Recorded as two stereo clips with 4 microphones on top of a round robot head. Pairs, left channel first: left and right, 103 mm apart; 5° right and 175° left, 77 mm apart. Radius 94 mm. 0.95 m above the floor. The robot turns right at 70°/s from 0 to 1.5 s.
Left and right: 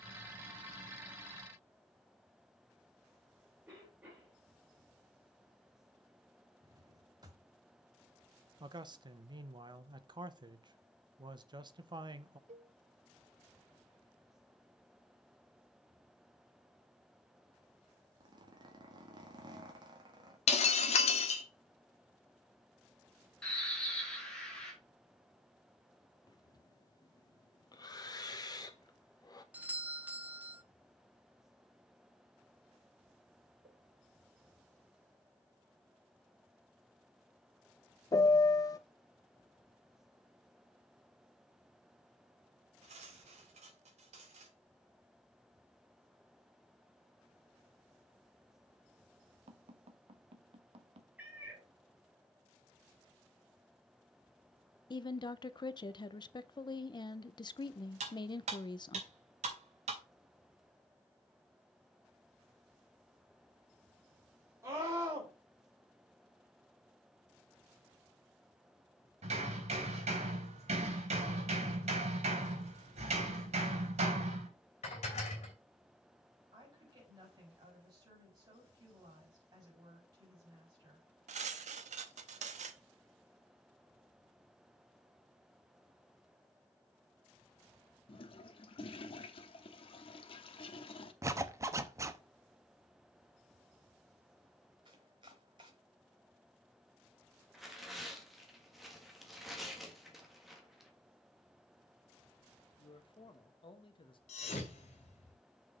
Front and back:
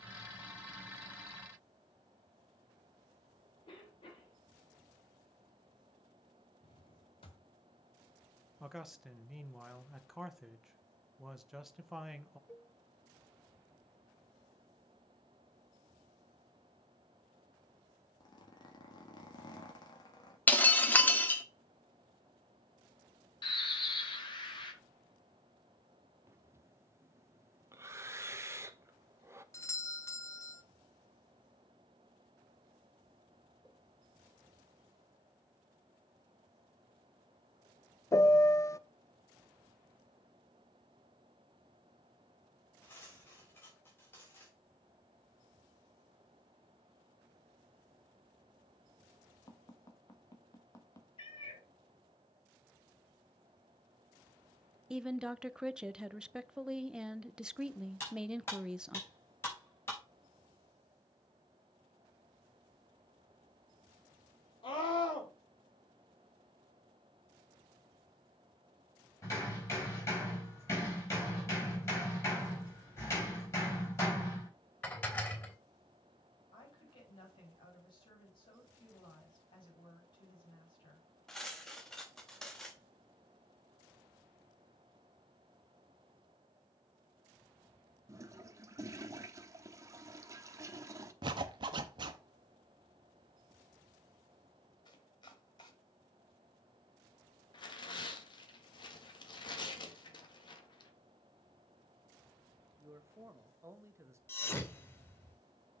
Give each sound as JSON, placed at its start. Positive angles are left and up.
{"t": 3.7, "sound": "a cough", "azimuth_deg": -15, "distance_m": 3.5}
{"t": 6.6, "sound": "a drawer", "azimuth_deg": -30, "distance_m": 0.9}
{"t": 8.6, "sound": "a man speaking", "azimuth_deg": -105, "distance_m": 0.9}
{"t": 12.5, "sound": "a cowbell", "azimuth_deg": -80, "distance_m": 0.7}
{"t": 18.2, "sound": "a zipper", "azimuth_deg": -40, "distance_m": 1.5}
{"t": 20.5, "sound": "breaking glass", "azimuth_deg": 65, "distance_m": 1.4}
{"t": 23.4, "sound": "a bird", "azimuth_deg": 5, "distance_m": 2.5}
{"t": 26.3, "sound": "breathing", "azimuth_deg": 130, "distance_m": 1.2}
{"t": 29.5, "sound": "a doorbell", "azimuth_deg": -25, "distance_m": 0.9}
{"t": 33.6, "sound": "a pop", "azimuth_deg": -85, "distance_m": 3.5}
{"t": 38.1, "sound": "a piano", "azimuth_deg": 40, "distance_m": 0.5}
{"t": 42.8, "sound": "cutlery clinking", "azimuth_deg": -75, "distance_m": 2.0}
{"t": 49.5, "sound": "tapping", "azimuth_deg": -60, "distance_m": 1.1}
{"t": 51.2, "sound": "a cat meowing", "azimuth_deg": -10, "distance_m": 1.6}
{"t": 54.9, "sound": "a woman speaking", "azimuth_deg": 100, "distance_m": 0.7}
{"t": 58.0, "sound": "cutlery clinking", "azimuth_deg": -70, "distance_m": 3.0}
{"t": 64.6, "sound": "a scream", "azimuth_deg": -20, "distance_m": 3.5}
{"t": 69.2, "sound": "hammering", "azimuth_deg": -70, "distance_m": 4.0}
{"t": 74.8, "sound": "dishes clattering", "azimuth_deg": 60, "distance_m": 3.0}
{"t": 76.5, "sound": "a woman speaking", "azimuth_deg": -30, "distance_m": 4.5}
{"t": 81.3, "sound": "cutlery clinking", "azimuth_deg": -90, "distance_m": 0.9}
{"t": 88.1, "sound": "a toilet flushing", "azimuth_deg": 125, "distance_m": 0.9}
{"t": 91.2, "sound": "a zipper", "azimuth_deg": -155, "distance_m": 0.8}
{"t": 94.8, "sound": "chopping", "azimuth_deg": -40, "distance_m": 0.8}
{"t": 97.5, "sound": "tearing paper", "azimuth_deg": 0, "distance_m": 1.7}
{"t": 102.8, "sound": "a man speaking", "azimuth_deg": 125, "distance_m": 1.3}
{"t": 104.3, "sound": "a thud", "azimuth_deg": 55, "distance_m": 1.3}